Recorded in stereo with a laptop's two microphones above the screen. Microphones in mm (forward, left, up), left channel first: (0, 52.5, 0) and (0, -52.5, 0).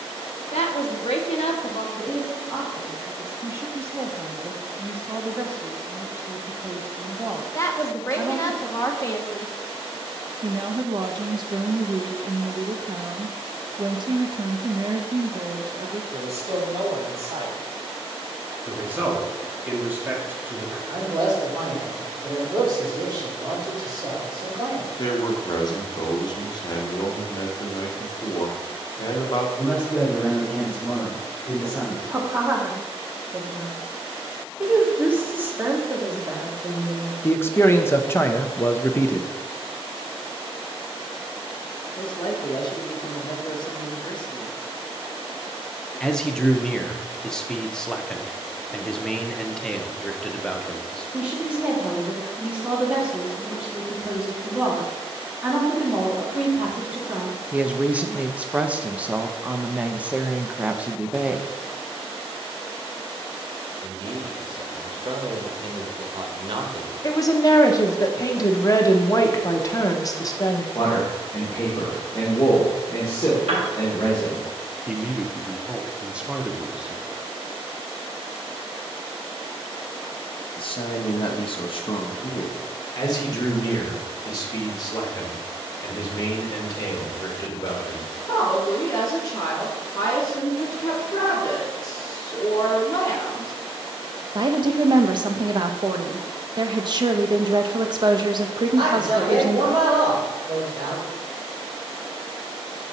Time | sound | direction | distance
0.5 | a woman speaking | 80° left | 1.0 m
1.9 | a woman speaking | 5° left (ahead or behind) | 1.7 m
3.4 | a woman speaking | 25° right (ahead or behind) | 0.8 m
7.5 | a woman speaking | 30° left (ahead or behind) | 1.0 m
10.4 | a woman speaking | 45° right (ahead or behind) | 0.6 m
16.1 | a man speaking | 75° right (ahead or behind) | 1.7 m
18.6 | a man speaking | 20° right (ahead or behind) | 1.9 m
20.9 | a man speaking | 40° right (ahead or behind) | 3 m
25.0 | a man speaking | 45° left (ahead or behind) | 0.9 m
29.6 | a man speaking | 10° left (ahead or behind) | 3.5 m
32.1 | a woman speaking | 20° right (ahead or behind) | 1.5 m
37.2 | a man speaking | 25° left (ahead or behind) | 0.6 m
42.0 | a man speaking | 45° left (ahead or behind) | 1.0 m
46.0 | a man speaking | 10° left (ahead or behind) | 0.5 m
51.1 | a woman speaking | 10° right (ahead or behind) | 2 m
57.5 | a woman speaking | 15° right (ahead or behind) | 0.6 m
63.8 | a man speaking | 50° right (ahead or behind) | 0.8 m
67.0 | a woman speaking | 35° left (ahead or behind) | 0.7 m
70.8 | a man speaking | 35° left (ahead or behind) | 1.6 m
73.5 | a piano | 75° right (ahead or behind) | 2 m
74.9 | a man speaking | 10° right (ahead or behind) | 0.6 m
80.6 | a man speaking | 55° left (ahead or behind) | 1.0 m
83.0 | a man speaking | 40° left (ahead or behind) | 1.7 m
88.3 | a woman speaking | 35° left (ahead or behind) | 3 m
94.3 | a woman speaking | 45° right (ahead or behind) | 0.7 m
98.8 | a man speaking | 45° right (ahead or behind) | 2.5 m